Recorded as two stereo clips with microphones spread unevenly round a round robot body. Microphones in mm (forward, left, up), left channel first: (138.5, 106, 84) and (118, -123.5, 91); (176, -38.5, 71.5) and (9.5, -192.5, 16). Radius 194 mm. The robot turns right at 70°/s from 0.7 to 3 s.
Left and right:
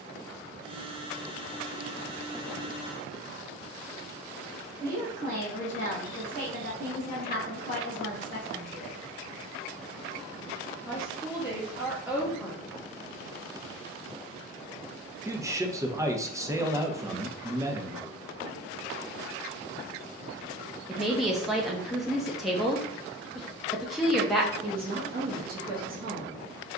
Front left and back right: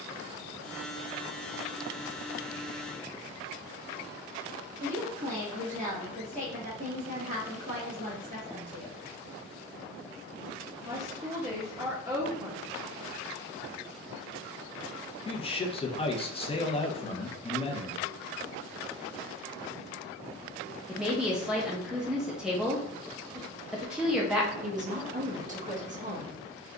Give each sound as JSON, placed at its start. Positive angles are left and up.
{"t": 4.8, "sound": "a woman speaking", "azimuth_deg": -140, "distance_m": 1.5}
{"t": 10.8, "sound": "a woman speaking", "azimuth_deg": -175, "distance_m": 0.8}
{"t": 15.2, "sound": "a man speaking", "azimuth_deg": -25, "distance_m": 0.7}
{"t": 20.9, "sound": "a woman speaking", "azimuth_deg": 170, "distance_m": 0.5}
{"t": 24.6, "sound": "a woman speaking", "azimuth_deg": -130, "distance_m": 1.1}